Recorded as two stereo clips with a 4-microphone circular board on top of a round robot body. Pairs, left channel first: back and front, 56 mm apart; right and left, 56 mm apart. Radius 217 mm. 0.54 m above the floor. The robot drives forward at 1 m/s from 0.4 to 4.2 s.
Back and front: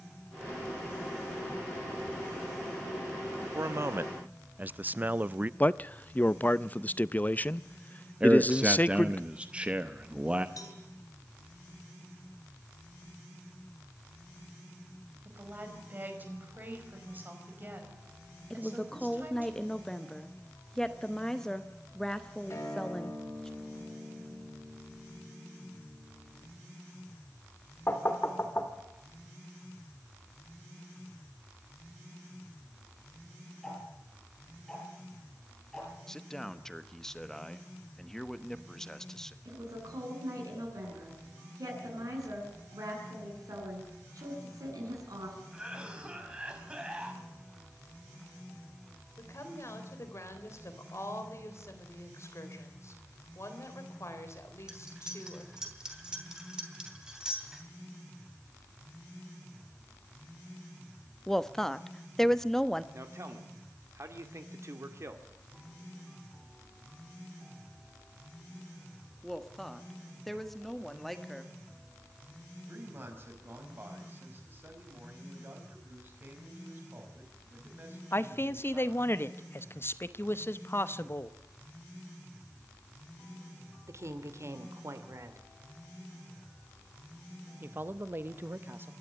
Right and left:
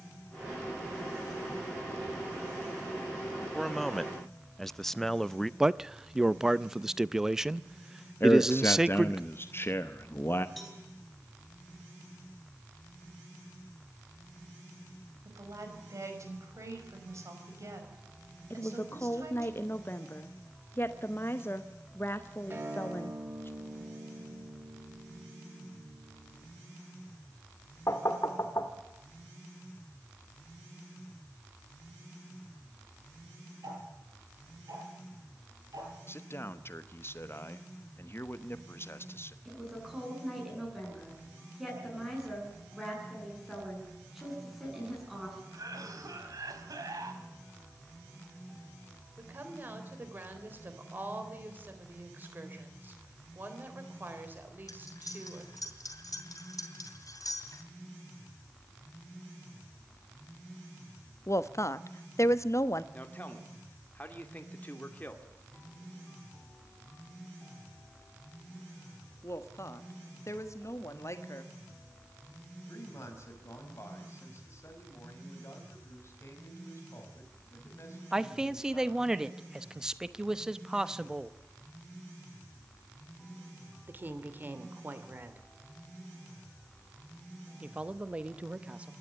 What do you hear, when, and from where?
3.5 s a man speaking: 5° right, 1.2 m; by 5.5 s 10° right, 0.8 m
5.6 s a man speaking: 165° left, 0.8 m
8.2 s a man speaking: 60° right, 1.1 m
10.6 s a cowbell: straight behind, 4.5 m
15.2 s a woman speaking: 60° left, 5 m
18.5 s a woman speaking: 105° right, 1.2 m
22.5 s a guitar: 145° left, 4.5 m
27.9 s knocking: 125° right, 2 m
33.6 s ticking: 100° left, 6 m
36.1 s a man speaking: 100° right, 1.5 m
39.5 s a woman speaking: 5° left, 8 m
45.5 s a cough: 75° left, 4.5 m
49.2 s a woman speaking: 145° left, 4 m
54.7 s cutlery clinking: 75° right, 2.5 m
61.3 s a woman speaking: 100° right, 1.0 m
62.9 s a man speaking: 30° right, 2.5 m
69.2 s a woman speaking: 95° right, 2.0 m
72.7 s a man speaking: 50° right, 5 m
78.1 s a man speaking: 165° left, 1.3 m
83.9 s a woman speaking: 35° left, 2.5 m
87.6 s a man speaking: 30° left, 1.1 m